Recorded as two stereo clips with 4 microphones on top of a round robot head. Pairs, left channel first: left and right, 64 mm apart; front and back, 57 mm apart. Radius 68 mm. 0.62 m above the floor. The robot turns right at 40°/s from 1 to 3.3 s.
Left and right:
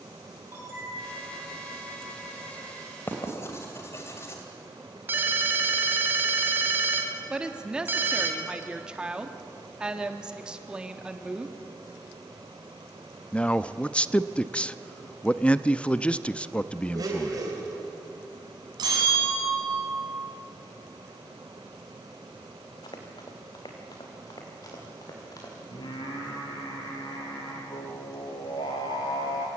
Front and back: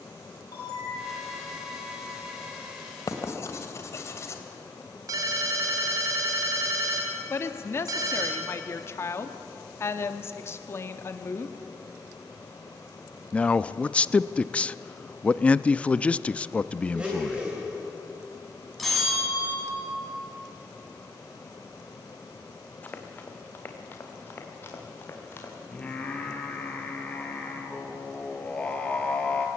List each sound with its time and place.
0.5 s a bell: 30° right, 9.5 m; by 3.0 s 50° left, 9.5 m
3.1 s writing: 25° left, 2.5 m; by 4.4 s 35° left, 2.5 m
5.1 s a ringtone: 150° right, 3 m
7.3 s a woman speaking: 15° right, 1.4 m
13.3 s a man speaking: 45° left, 0.6 m
16.9 s a blender: 105° right, 4 m
18.8 s a bell: 90° right, 5.5 m
22.8 s running footsteps: 60° left, 2.5 m; by 25.5 s 45° left, 5.5 m
25.7 s singing: 70° left, 3 m